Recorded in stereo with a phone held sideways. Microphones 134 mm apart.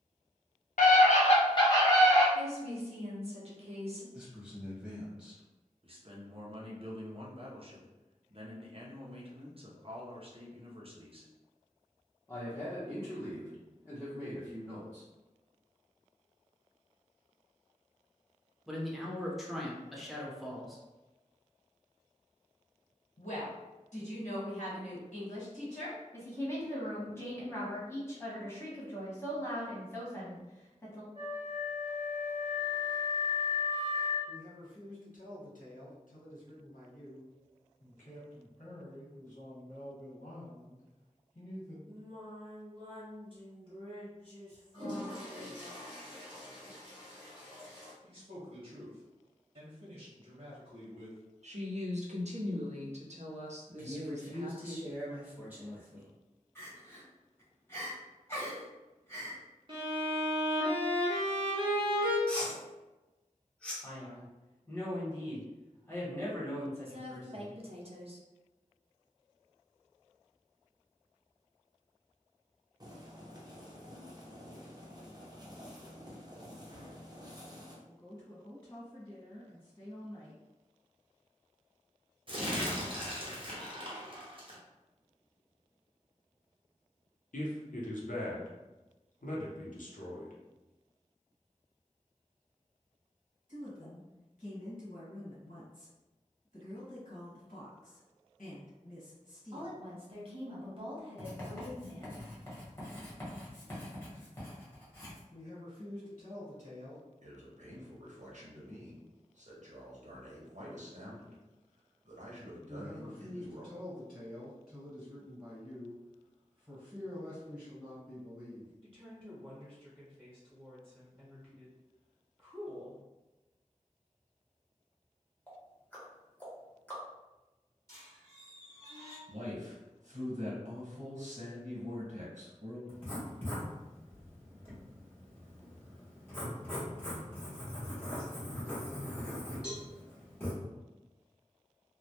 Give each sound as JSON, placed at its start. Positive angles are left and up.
{"t": 0.8, "sound": "a scream", "side_deg": 75, "distance_m": 0.6}
{"t": 2.4, "sound": "a woman speaking", "side_deg": -50, "distance_m": 0.7}
{"t": 4.1, "sound": "a man speaking", "side_deg": -10, "distance_m": 1.0}
{"t": 5.8, "sound": "a man speaking", "side_deg": -45, "distance_m": 0.5}
{"t": 12.3, "sound": "a man speaking", "side_deg": 20, "distance_m": 0.7}
{"t": 18.7, "sound": "a man speaking", "side_deg": 0, "distance_m": 0.6}
{"t": 23.2, "sound": "a woman speaking", "side_deg": 70, "distance_m": 1.1}
{"t": 26.1, "sound": "a woman speaking", "side_deg": 20, "distance_m": 0.9}
{"t": 31.1, "sound": "a flute", "side_deg": -30, "distance_m": 1.0}
{"t": 34.3, "sound": "a man speaking", "side_deg": 85, "distance_m": 1.0}
{"t": 37.8, "sound": "a man speaking", "side_deg": 65, "distance_m": 1.2}
{"t": 41.9, "sound": "singing", "side_deg": -40, "distance_m": 1.5}
{"t": 44.7, "sound": "a toilet flushing", "side_deg": 40, "distance_m": 1.4}
{"t": 48.0, "sound": "a man speaking", "side_deg": -55, "distance_m": 0.8}
{"t": 51.4, "sound": "a woman speaking", "side_deg": -60, "distance_m": 0.6}
{"t": 53.8, "sound": "a man speaking", "side_deg": -10, "distance_m": 0.8}
{"t": 56.5, "sound": "crying", "side_deg": 20, "distance_m": 1.3}
{"t": 59.7, "sound": "a violin", "side_deg": -35, "distance_m": 0.7}
{"t": 62.3, "sound": "a whoosh", "side_deg": 10, "distance_m": 0.6}
{"t": 63.8, "sound": "a man speaking", "side_deg": 20, "distance_m": 1.0}
{"t": 66.8, "sound": "a woman speaking", "side_deg": -50, "distance_m": 0.5}
{"t": 72.8, "sound": "boiling", "side_deg": -30, "distance_m": 0.6}
{"t": 77.9, "sound": "a woman speaking", "side_deg": 25, "distance_m": 1.2}
{"t": 82.3, "sound": "crumpling", "side_deg": -40, "distance_m": 0.6}
{"t": 87.3, "sound": "a man speaking", "side_deg": 80, "distance_m": 0.7}
{"t": 93.5, "sound": "a woman speaking", "side_deg": 75, "distance_m": 1.2}
{"t": 99.5, "sound": "a woman speaking", "side_deg": -40, "distance_m": 0.9}
{"t": 101.2, "sound": "writing", "side_deg": 20, "distance_m": 0.9}
{"t": 105.3, "sound": "a man speaking", "side_deg": 60, "distance_m": 1.2}
{"t": 107.2, "sound": "a man speaking", "side_deg": -65, "distance_m": 0.8}
{"t": 112.7, "sound": "a man speaking", "side_deg": -20, "distance_m": 1.1}
{"t": 118.8, "sound": "a woman speaking", "side_deg": -15, "distance_m": 0.8}
{"t": 125.5, "sound": "ticking", "side_deg": 10, "distance_m": 0.8}
{"t": 127.9, "sound": "a squeak", "side_deg": 25, "distance_m": 1.2}
{"t": 129.3, "sound": "a man speaking", "side_deg": -65, "distance_m": 1.0}
{"t": 132.9, "sound": "writing", "side_deg": 15, "distance_m": 1.0}
{"t": 139.6, "sound": "a cowbell", "side_deg": -10, "distance_m": 1.3}